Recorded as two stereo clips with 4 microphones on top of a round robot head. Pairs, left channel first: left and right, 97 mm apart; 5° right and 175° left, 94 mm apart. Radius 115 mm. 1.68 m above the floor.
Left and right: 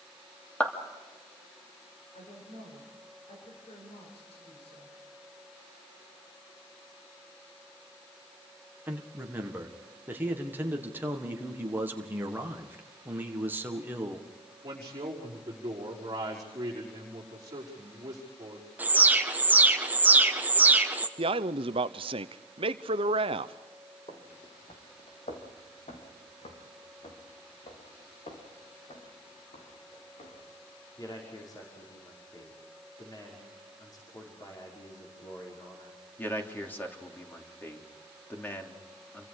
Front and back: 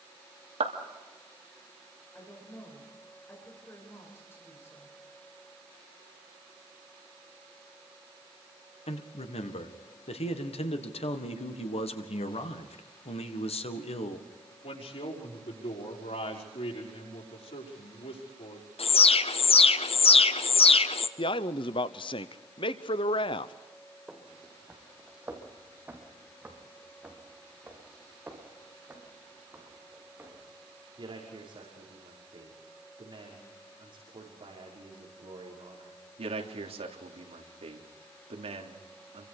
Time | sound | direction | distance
0.6 | a clap | 170° left | 2.5 m
2.1 | a woman speaking | 60° left | 6.5 m
8.9 | a man speaking | 15° right | 1.8 m
14.6 | a man speaking | 30° right | 5.5 m
18.8 | an alarm | 15° right | 1.2 m
21.2 | a man speaking | 50° right | 0.7 m
24.1 | footsteps | 95° left | 1.9 m
31.0 | a man speaking | 140° left | 5.5 m
36.2 | a man speaking | 160° left | 3.5 m